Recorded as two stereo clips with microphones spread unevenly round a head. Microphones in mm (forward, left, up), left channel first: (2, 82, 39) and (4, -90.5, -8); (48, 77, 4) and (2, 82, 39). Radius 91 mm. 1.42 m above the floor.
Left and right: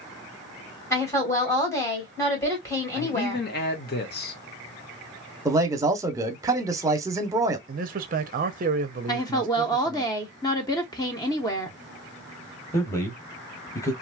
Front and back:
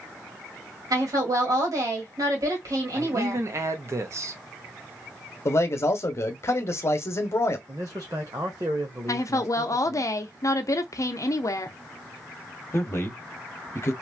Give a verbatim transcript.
I have felt well all day. Not a bit of pain anywhere. I even add this. The leg is also good. Cut into slices and broil. In this respect, our theory of belief... I have felt well all day. Not a bit of pain anywhere. Simply, because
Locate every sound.
0.9 s a woman speaking: 170° left, 1.8 m
2.9 s a man speaking: 130° left, 0.9 m
5.5 s a man speaking: 20° right, 0.8 m
7.7 s a man speaking: 135° right, 0.6 m
9.1 s a woman speaking: 30° left, 0.6 m
12.7 s a man speaking: 15° left, 0.8 m